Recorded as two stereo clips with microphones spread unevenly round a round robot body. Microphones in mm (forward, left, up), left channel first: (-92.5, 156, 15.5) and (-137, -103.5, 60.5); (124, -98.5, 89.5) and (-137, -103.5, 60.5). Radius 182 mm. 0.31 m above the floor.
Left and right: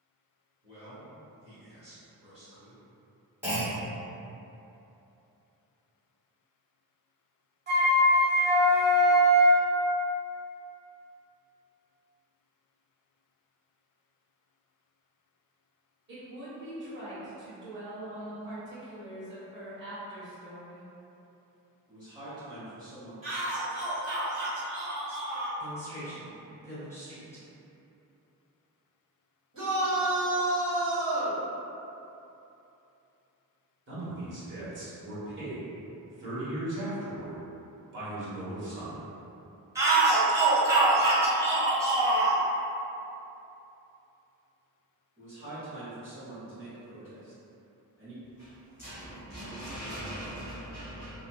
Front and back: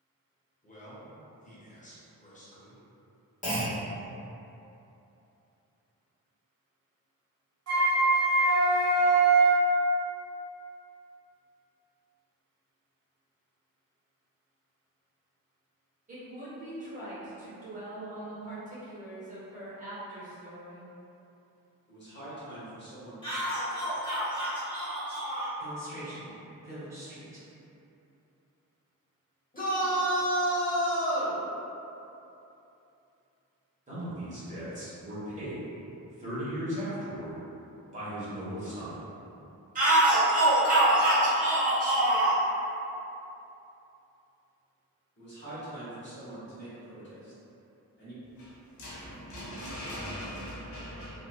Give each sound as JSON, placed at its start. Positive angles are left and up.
{"t": 0.6, "sound": "a man speaking", "azimuth_deg": -40, "distance_m": 1.1}
{"t": 3.4, "sound": "a clunk", "azimuth_deg": -5, "distance_m": 1.6}
{"t": 7.7, "sound": "a flute", "azimuth_deg": -155, "distance_m": 1.3}
{"t": 16.1, "sound": "a woman speaking", "azimuth_deg": -140, "distance_m": 1.6}
{"t": 21.9, "sound": "a man speaking", "azimuth_deg": -20, "distance_m": 1.3}
{"t": 23.2, "sound": "a shout", "azimuth_deg": -70, "distance_m": 1.8}
{"t": 25.6, "sound": "a woman speaking", "azimuth_deg": 130, "distance_m": 1.3}
{"t": 29.5, "sound": "a shout", "azimuth_deg": -55, "distance_m": 1.7}
{"t": 33.9, "sound": "a man speaking", "azimuth_deg": -135, "distance_m": 1.6}
{"t": 39.8, "sound": "a shout", "azimuth_deg": 175, "distance_m": 1.2}
{"t": 45.2, "sound": "a man speaking", "azimuth_deg": -35, "distance_m": 1.7}
{"t": 48.2, "sound": "a rattle", "azimuth_deg": -15, "distance_m": 0.8}